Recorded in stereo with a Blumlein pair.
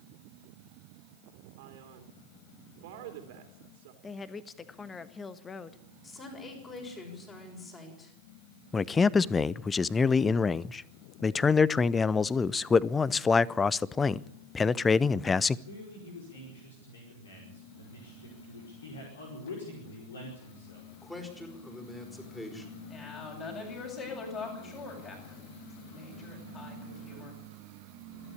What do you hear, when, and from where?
1.6 s a man speaking: 50° right, 2.5 m
4.0 s a woman speaking: 20° left, 1.3 m
6.0 s a woman speaking: 20° left, 6.5 m
8.7 s a man speaking: 15° left, 0.6 m
15.7 s a man speaking: 65° left, 5 m
20.9 s a man speaking: 10° left, 4.5 m
22.9 s a woman speaking: 30° left, 8.5 m